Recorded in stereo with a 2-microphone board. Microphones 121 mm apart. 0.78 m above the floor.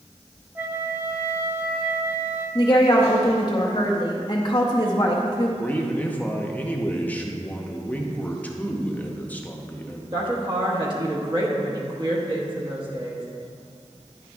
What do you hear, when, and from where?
0.6 s a flute: 15° right (ahead or behind), 0.7 m
2.5 s a woman speaking: 35° left (ahead or behind), 0.7 m
5.6 s a man speaking: 15° left (ahead or behind), 0.7 m
10.1 s a woman speaking: 40° right (ahead or behind), 1.0 m